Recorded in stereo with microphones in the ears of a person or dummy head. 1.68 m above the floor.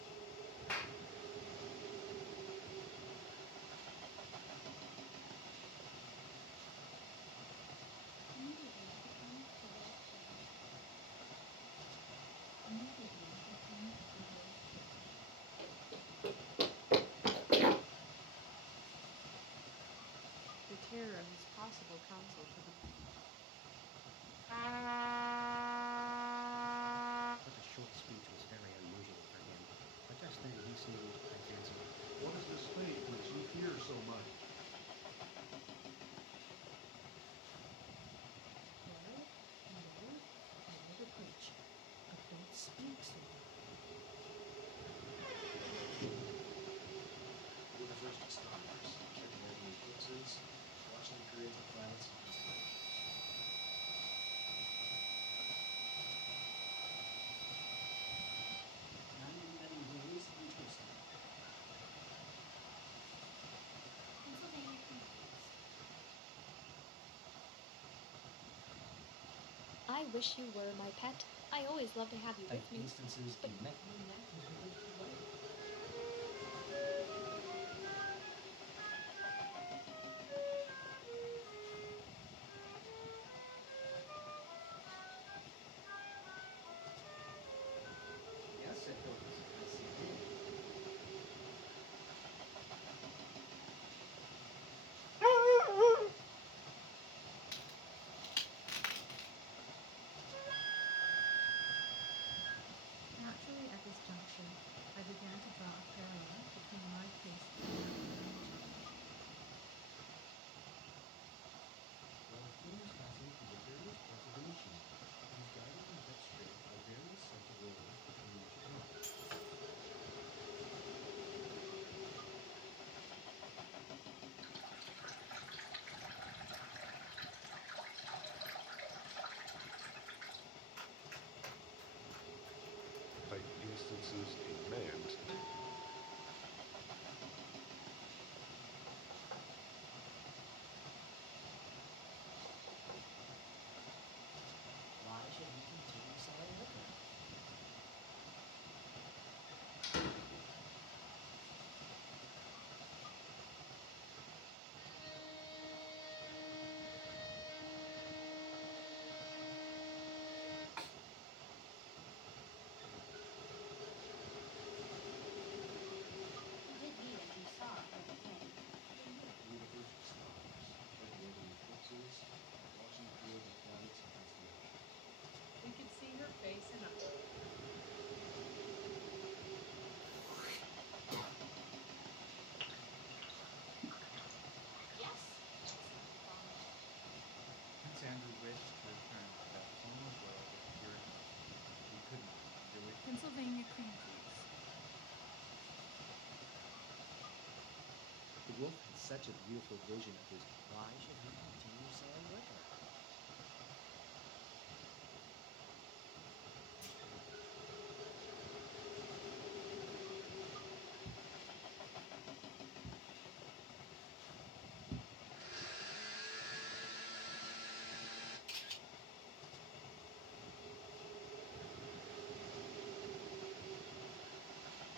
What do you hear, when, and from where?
0.7 s a clap: 5° left (ahead or behind), 1.3 m
8.3 s a woman speaking: 20° left (ahead or behind), 0.5 m
12.7 s a woman speaking: 40° left (ahead or behind), 2.5 m
15.6 s running footsteps: 55° right (ahead or behind), 3.5 m; by 17.8 s 30° right (ahead or behind), 1.9 m
20.7 s a woman speaking: 5° right (ahead or behind), 0.7 m
22.8 s a thud: 10° right (ahead or behind), 1.4 m
24.5 s a trumpet: 15° right (ahead or behind), 4 m
27.4 s a man speaking: 65° right (ahead or behind), 0.8 m
32.2 s a man speaking: 90° right, 1.1 m
38.9 s a woman speaking: 80° right, 1.1 m
45.2 s a squeak: 35° right (ahead or behind), 2.5 m
47.7 s a man speaking: 30° right (ahead or behind), 3.5 m
52.2 s a violin: 20° right (ahead or behind), 1.5 m
59.1 s a man speaking: centre (ahead or behind), 2.5 m
64.2 s a woman speaking: 35° right (ahead or behind), 3.5 m
69.9 s a woman speaking: 30° left (ahead or behind), 0.6 m
72.5 s a man speaking: 40° right (ahead or behind), 2.5 m
73.8 s a man speaking: 25° right (ahead or behind), 5.5 m
75.5 s a flute: 25° right (ahead or behind), 4.5 m
82.5 s a flute: 10° right (ahead or behind), 4 m
88.5 s a man speaking: 60° right (ahead or behind), 4 m
95.2 s a dog barking: 10° right (ahead or behind), 1.1 m
97.5 s a crack: 15° left (ahead or behind), 1.4 m
100.3 s a flute: 30° right (ahead or behind), 0.5 m
103.2 s a woman speaking: 50° right (ahead or behind), 1.1 m
107.5 s breathing: 75° right (ahead or behind), 5 m
112.3 s a man speaking: 55° left (ahead or behind), 2.5 m
119.0 s breaking glass: 10° right (ahead or behind), 4 m
124.4 s a running tap: 50° right (ahead or behind), 5 m
130.8 s running footsteps: 50° right (ahead or behind), 4 m; by 133.2 s 55° right (ahead or behind), 2.5 m
133.3 s a man speaking: centre (ahead or behind), 0.7 m
135.3 s a guitar: 65° right (ahead or behind), 5.5 m
138.9 s knocking: 65° right (ahead or behind), 5.5 m
145.0 s a man speaking: 80° right, 1.8 m
149.8 s a door slam: 50° left (ahead or behind), 0.9 m
154.8 s a violin: 10° left (ahead or behind), 1.5 m
160.8 s a snare drum: 15° right (ahead or behind), 2 m
166.7 s a woman speaking: 20° left (ahead or behind), 1.9 m
169.4 s a man speaking: 40° right (ahead or behind), 2 m
175.6 s a woman speaking: 45° left (ahead or behind), 1.6 m
177.0 s a cowbell: 55° right (ahead or behind), 3.5 m
180.0 s throat clearing: 40° right (ahead or behind), 3.5 m
182.6 s a gasp: 75° right (ahead or behind), 2.5 m
184.9 s a woman speaking: 70° right (ahead or behind), 4.5 m
187.8 s a man speaking: 45° right (ahead or behind), 1.2 m
193.0 s a woman speaking: 45° left (ahead or behind), 0.5 m
198.5 s a man speaking: 60° right (ahead or behind), 0.8 m
200.7 s a man speaking: 65° right (ahead or behind), 0.6 m
206.8 s a clunk: 20° right (ahead or behind), 4.5 m
211.1 s a thud: 25° right (ahead or behind), 1.2 m
215.3 s a blender: 35° right (ahead or behind), 5 m
218.5 s a camera shutter: 40° right (ahead or behind), 3.5 m